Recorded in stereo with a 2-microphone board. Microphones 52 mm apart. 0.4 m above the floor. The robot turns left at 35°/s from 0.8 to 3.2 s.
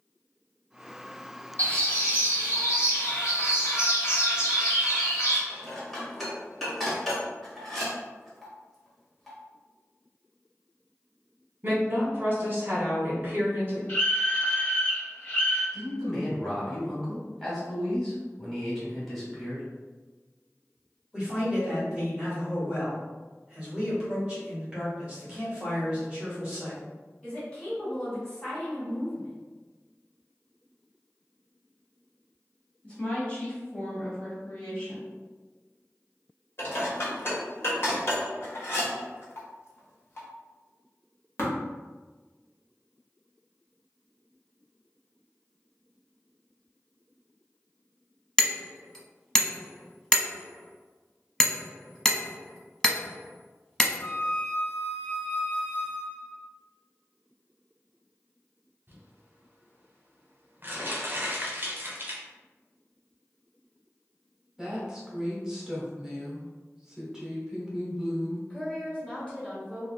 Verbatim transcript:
McNutt thrust his head out and peered into... "Didn't the man rob you, Uncle?" asked Louise, when the agent had disappeared. "We find it at the Navajo Well. As we approach in the darkness, the campfire is a cheerful sight." "Is it capable of exciting a movement?" "It's my chief form of recreation." "That's great stuff, ma'am," said J. Pinkling Bloom. "Couriers mounted on four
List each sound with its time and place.
1.6 s a bird: 140° left, 2.0 m; by 5.4 s 85° left, 2.0 m
5.5 s dishes clattering: centre (ahead or behind), 1.2 m
11.6 s a woman speaking: 35° right (ahead or behind), 1.2 m
13.9 s a scream: 35° left (ahead or behind), 1.1 m
15.7 s a man speaking: centre (ahead or behind), 1.9 m
21.1 s a man speaking: 20° right (ahead or behind), 1.6 m
27.2 s a woman speaking: 10° left (ahead or behind), 2.0 m
32.8 s a woman speaking: 20° left (ahead or behind), 1.6 m
36.6 s dishes clattering: 45° left (ahead or behind), 1.0 m
41.4 s tapping: 50° left (ahead or behind), 1.1 m
48.4 s hammering: 10° left (ahead or behind), 0.8 m
54.0 s a flute: 40° left (ahead or behind), 0.9 m
58.9 s crumpling: 45° right (ahead or behind), 1.0 m
64.6 s a woman speaking: 15° right (ahead or behind), 0.9 m
68.5 s a woman speaking: 20° left (ahead or behind), 1.3 m